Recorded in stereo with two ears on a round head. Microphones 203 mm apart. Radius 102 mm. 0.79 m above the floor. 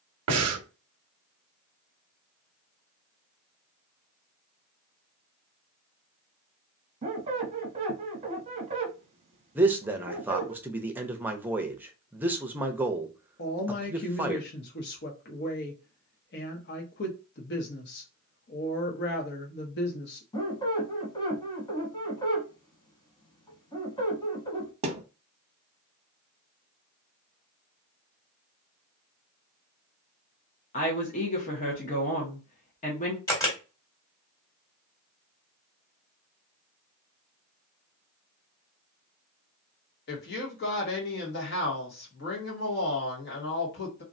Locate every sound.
0.3 s breathing: 75° right (ahead or behind), 0.8 m
7.0 s a squeak: 30° right (ahead or behind), 0.7 m
9.6 s a man speaking: 10° right (ahead or behind), 0.5 m
13.4 s a woman speaking: 50° left (ahead or behind), 0.9 m
20.3 s a squeak: 20° left (ahead or behind), 0.9 m
24.8 s a thud: 30° right (ahead or behind), 0.6 m
30.7 s a woman speaking: 35° left (ahead or behind), 1.0 m
33.3 s a camera shutter: 15° left (ahead or behind), 1.4 m
40.1 s a woman speaking: 50° left (ahead or behind), 1.6 m